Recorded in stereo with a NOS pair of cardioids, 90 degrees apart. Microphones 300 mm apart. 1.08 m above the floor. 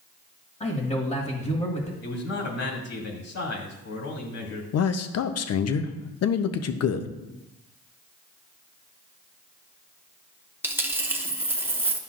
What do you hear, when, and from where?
0.6 s a man speaking: 25° left, 1.8 m
2.0 s a man speaking: 60° left, 2.5 m
4.7 s a man speaking: 55° left, 0.8 m
10.6 s a dropped coin: 5° right, 1.1 m